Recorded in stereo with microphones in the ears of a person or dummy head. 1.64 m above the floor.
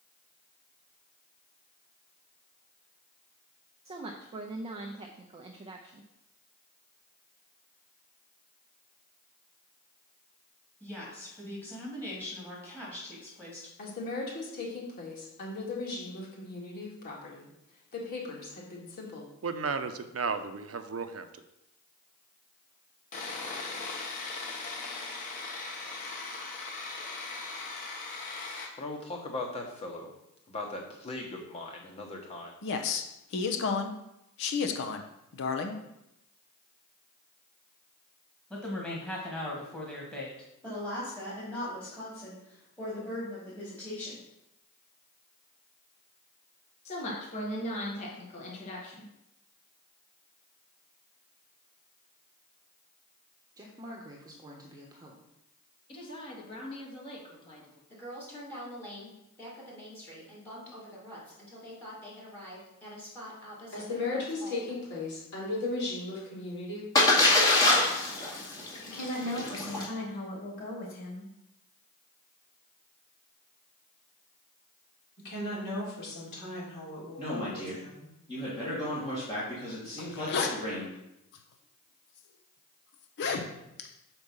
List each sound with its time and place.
3.9 s a woman speaking: 30° right (ahead or behind), 0.5 m
10.8 s a woman speaking: 5° left (ahead or behind), 3.5 m
13.8 s a woman speaking: 50° left (ahead or behind), 2.0 m
19.4 s a man speaking: 75° right (ahead or behind), 0.6 m
23.1 s sawing: 45° left (ahead or behind), 1.1 m
28.8 s a man speaking: 35° left (ahead or behind), 1.1 m
32.6 s a man speaking: 65° left (ahead or behind), 0.9 m
38.5 s a man speaking: 5° left (ahead or behind), 1.3 m
40.6 s a woman speaking: 5° left (ahead or behind), 3 m
46.9 s a woman speaking: 40° left (ahead or behind), 1.6 m
53.6 s a woman speaking: 20° right (ahead or behind), 1.1 m
55.9 s a woman speaking: 30° left (ahead or behind), 2.5 m
57.9 s a woman speaking: 10° left (ahead or behind), 2.5 m
63.7 s a woman speaking: 65° left (ahead or behind), 3.5 m
67.0 s a splash: 20° left (ahead or behind), 2 m
68.9 s a woman speaking: 50° left (ahead or behind), 2 m
75.2 s a woman speaking: 55° left (ahead or behind), 4 m
77.2 s a man speaking: 25° left (ahead or behind), 2 m
80.0 s a zipper: 60° left (ahead or behind), 0.8 m